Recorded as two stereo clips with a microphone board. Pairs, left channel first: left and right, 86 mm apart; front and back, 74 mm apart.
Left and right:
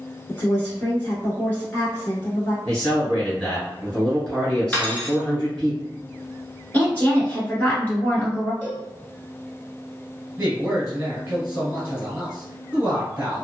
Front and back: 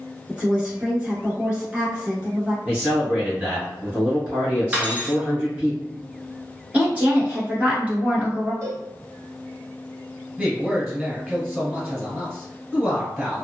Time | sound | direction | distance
0.3 | a woman speaking | 120° left | 1.1 m
2.6 | a man speaking | 145° left | 1.8 m
4.7 | cutlery clinking | 140° left | 0.9 m
6.7 | a woman speaking | 130° left | 1.4 m
8.6 | a cowbell | 150° left | 1.1 m
10.4 | a man speaking | 145° right | 1.5 m